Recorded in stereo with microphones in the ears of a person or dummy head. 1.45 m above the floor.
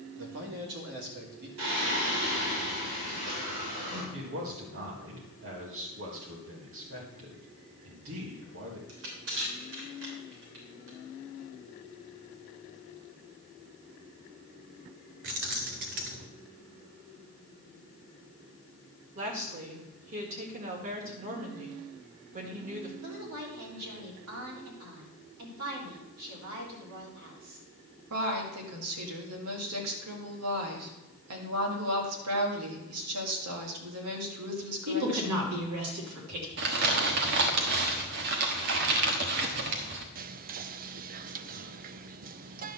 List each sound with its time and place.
0.2 s a man speaking: 70° right (ahead or behind), 2 m; by 1.5 s 50° right (ahead or behind), 2 m
1.6 s singing: 75° right (ahead or behind), 4.5 m
4.1 s a man speaking: 70° right (ahead or behind), 1.7 m
8.9 s crushing: 70° right (ahead or behind), 3 m
15.2 s keys jangling: 35° right (ahead or behind), 0.7 m
19.1 s a woman speaking: 40° right (ahead or behind), 1.8 m
23.0 s a woman speaking: 75° right (ahead or behind), 3 m
28.1 s a woman speaking: 85° right, 2 m
34.9 s a woman speaking: 85° right, 3 m
36.6 s crumpling: 45° right (ahead or behind), 1.2 m
40.1 s whispering: 45° right (ahead or behind), 0.5 m